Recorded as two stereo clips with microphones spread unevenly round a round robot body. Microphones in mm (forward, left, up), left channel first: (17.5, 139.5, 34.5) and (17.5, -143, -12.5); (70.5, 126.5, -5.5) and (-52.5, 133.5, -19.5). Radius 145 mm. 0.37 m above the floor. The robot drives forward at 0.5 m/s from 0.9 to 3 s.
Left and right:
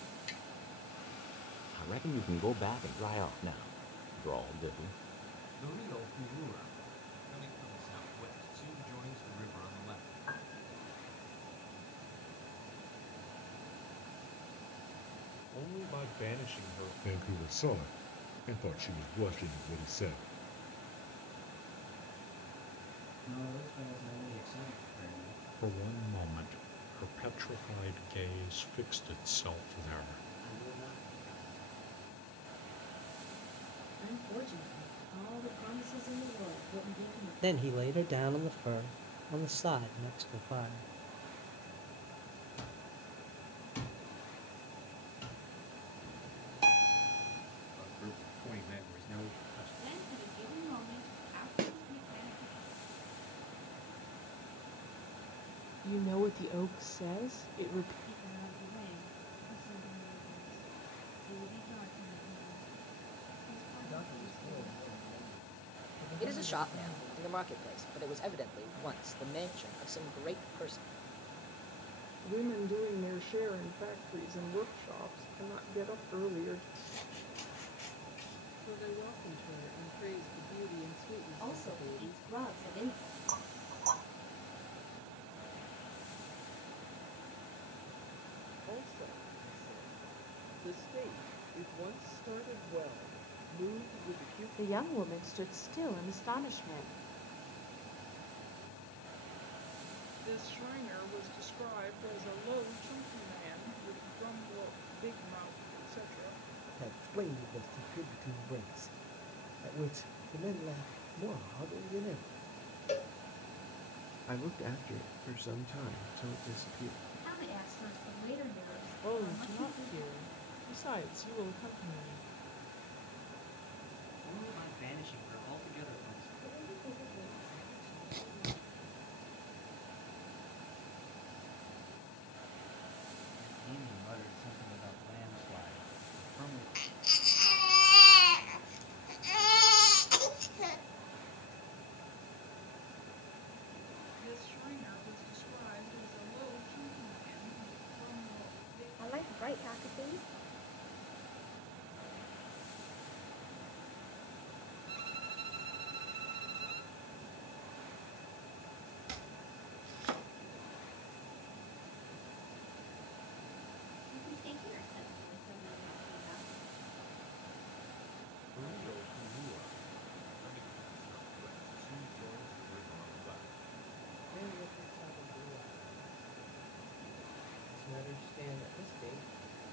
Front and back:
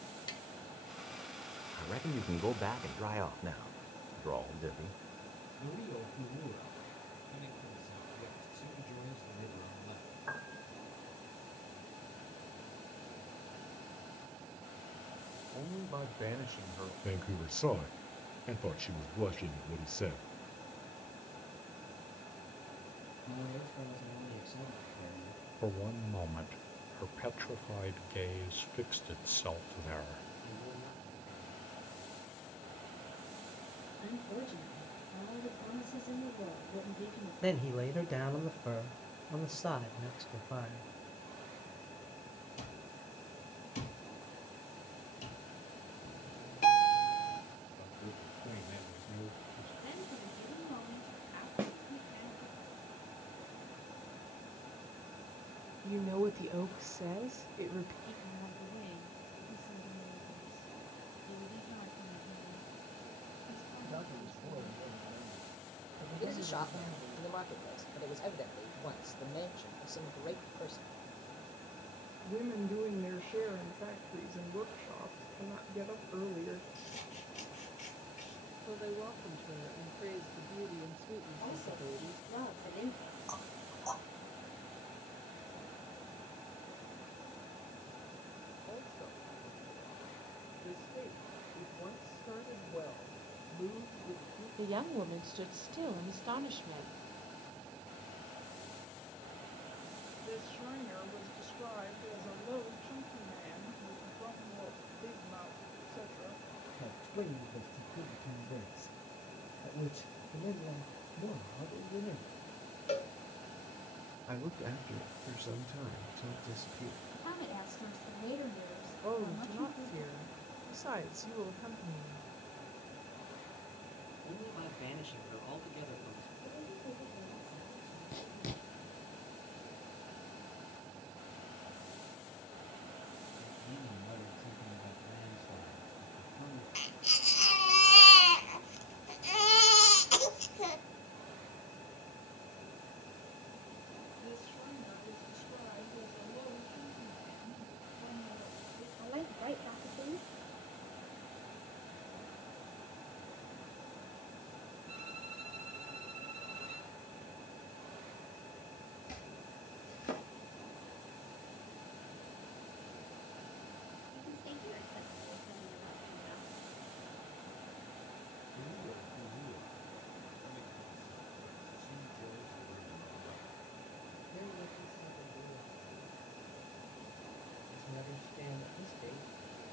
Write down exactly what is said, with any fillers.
I reckon you can go back and dry off now, drawled Diffie. The Rio Kimura, heading from the southwest, soon joins the river on the left. Only by banishing her. Vancouver saw it and thought she was blushing at what he said. For one moment, her petrified gaze fixed itself there. Unfortunately, all the promises in the world wouldn't be connected. Then he laid her down on the fur on the side next to the fire. A group of twenty men was no touch. Then at a given moment, absolutely panicked. You know what the oak says? It repeats. Keep him out of the way, he said to the others. It will be hard for that man. It is a shop now, in the marketplace, but it was evidently once the mansion of some great person. Women doing their share in factories and workshops cannot get up earlier. So they welcomed her and praised the beauty and sweetness also, of the baby. Also, grubs and insects. Also, I said, the state, if once started well, moved with the cute. The young woman stood still in astonishment. This Schreiner was described as a low, chunky man with drum walk, big mouth, et cetera. Had flamed with stupid between breaths, at which the men laughed more heartily than ever. I looked after it for some time till it disappeared. Talbot asked first, but later nerves. Oh, do not fear. Besides, you will accompany me. Only by banishing her altogether from us. Couldn't you take a fatal second chance? And Amy muttered something about landslides, which were firmly. This Schreiner was described as a low, chunky man with drum walk. I like bright faculties. You can stay here, said the voice of your lusty master. The Rio Kimura, coming from the southwest, soon joins the river on the left. Then Nicky Stop and blew up. As matters stand at this date,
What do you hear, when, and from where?
0.3 s tapping: 55° left, 2 m
1.7 s a man speaking: 25° left, 0.8 m; by 5.0 s 165° left, 0.8 m
5.6 s a man speaking: straight ahead, 4 m
10.3 s a piano: 105° left, 2.5 m
15.5 s a man speaking: 155° left, 1.7 m
17.0 s a man speaking: 85° left, 1.1 m
23.3 s a man speaking: 5° left, 4.5 m
25.6 s a man speaking: 75° left, 1.1 m
30.4 s a man speaking: straight ahead, 7.5 m
34.0 s a woman speaking: 15° right, 6.5 m
37.4 s a man speaking: 100° right, 0.9 m
42.6 s an alarm clock: 5° left, 6 m
46.0 s a bell: 20° right, 5.5 m
47.8 s a man speaking: straight ahead, 7 m
49.8 s a woman speaking: 20° right, 4.5 m
51.6 s a snare drum: 120° right, 1.3 m
55.8 s a woman speaking: 170° left, 1.0 m
58.0 s a woman speaking: 25° left, 3.5 m
63.8 s a man speaking: 150° left, 2 m
66.2 s a man speaking: 20° right, 0.8 m
72.2 s a woman speaking: 130° right, 1.0 m
76.8 s scissors: 10° left, 8 m
78.7 s a woman speaking: 130° left, 0.9 m
81.4 s a woman speaking: straight ahead, 10 m
83.3 s knocking: 100° right, 0.8 m
88.7 s a woman speaking: 70° right, 0.9 m
94.6 s a woman speaking: 175° left, 1.3 m
100.2 s a woman speaking: 105° right, 1.3 m
106.8 s a man speaking: 25° right, 1.4 m
112.9 s a cowbell: 20° left, 1.5 m
114.3 s a man speaking: straight behind, 1.1 m
117.1 s a woman speaking: 35° left, 3.5 m
119.0 s a woman speaking: 165° left, 1.0 m
124.2 s a man speaking: 30° left, 4 m
126.4 s a woman speaking: 10° left, 7 m
128.1 s writing: 35° right, 1.7 m
133.4 s a man speaking: 5° right, 2.5 m
136.8 s a baby crying: 30° left, 2.0 m
144.2 s a woman speaking: 40° right, 4 m
149.0 s a woman speaking: straight behind, 1.7 m
154.9 s a violin: 135° right, 2.5 m
159.1 s chopping: 60° right, 1.8 m
164.1 s a woman speaking: 20° right, 6 m
168.5 s a man speaking: 15° right, 2.5 m
174.3 s a man speaking: 10° left, 8 m
177.7 s a man speaking: 5° left, 9.5 m